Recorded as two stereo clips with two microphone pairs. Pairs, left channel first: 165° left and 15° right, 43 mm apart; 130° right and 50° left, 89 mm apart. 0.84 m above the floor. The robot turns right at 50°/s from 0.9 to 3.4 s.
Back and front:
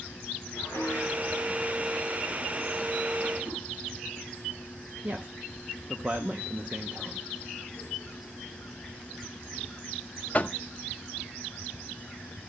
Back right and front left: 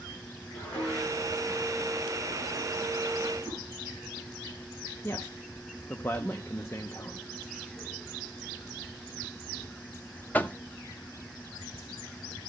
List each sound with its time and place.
0.5 s dishes clattering: 155° left, 7.5 m; by 3.6 s 80° right, 7.5 m
3.5 s a whoosh: 25° right, 3.5 m
5.0 s a woman speaking: 70° right, 0.8 m
10.3 s knocking: 175° left, 0.7 m